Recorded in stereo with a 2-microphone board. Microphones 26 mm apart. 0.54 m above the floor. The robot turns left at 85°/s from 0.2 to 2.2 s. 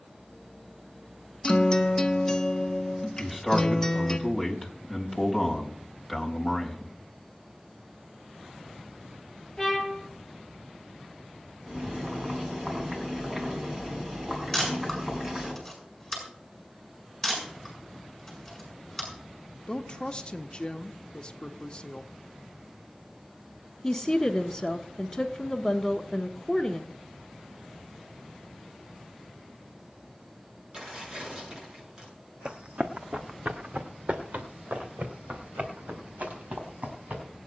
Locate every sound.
1.4 s a guitar: 100° left, 1.3 m; by 4.2 s 40° left, 1.3 m
3.2 s a man speaking: 10° right (ahead or behind), 3.5 m
9.6 s a trumpet: 10° left (ahead or behind), 3.5 m
11.7 s boiling: 20° right (ahead or behind), 4.5 m
14.5 s a camera shutter: 5° left (ahead or behind), 7 m
19.7 s a woman speaking: 40° left (ahead or behind), 0.8 m
23.8 s a woman speaking: 20° left (ahead or behind), 0.9 m
30.7 s tearing paper: 30° right (ahead or behind), 9.5 m
32.5 s running footsteps: 45° right (ahead or behind), 1.3 m; by 37.2 s 80° right, 5 m